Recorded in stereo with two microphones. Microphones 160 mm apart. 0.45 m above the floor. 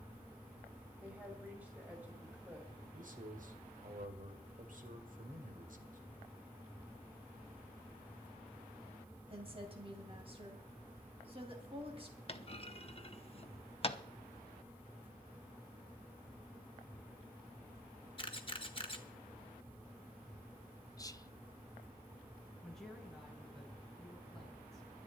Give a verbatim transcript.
They had reached the edge of the cliff. This is, however, absurd for many reasons. Then said to me the master, so that full experience. When Jerry and I were the little plants,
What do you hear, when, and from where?
1.0 s a woman speaking: 10° right (ahead or behind), 2.5 m
2.9 s a man speaking: 55° right (ahead or behind), 2 m
9.3 s a woman speaking: 35° right (ahead or behind), 3.5 m
12.3 s a clunk: 35° left (ahead or behind), 0.8 m
18.2 s a camera shutter: 35° left (ahead or behind), 1.4 m
21.0 s whispering: 20° left (ahead or behind), 0.9 m
22.6 s a man speaking: centre (ahead or behind), 3.5 m